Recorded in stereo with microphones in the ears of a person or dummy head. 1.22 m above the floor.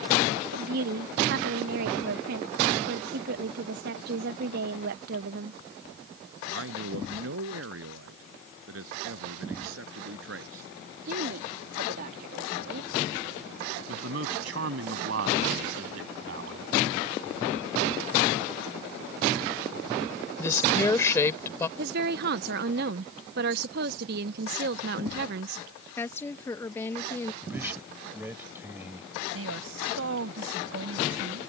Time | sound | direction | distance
0.5 | a woman speaking | 60° right (ahead or behind) | ?
6.5 | a man speaking | 80° right | ?
11.1 | a woman speaking | 55° right (ahead or behind) | ?
13.9 | a man speaking | 75° right (ahead or behind) | ?
20.4 | a woman speaking | 20° left (ahead or behind) | ?
21.8 | a woman speaking | 55° right (ahead or behind) | ?
26.0 | a woman speaking | 15° left (ahead or behind) | ?
27.4 | a man speaking | 10° right (ahead or behind) | ?
29.3 | a woman speaking | 85° right | ?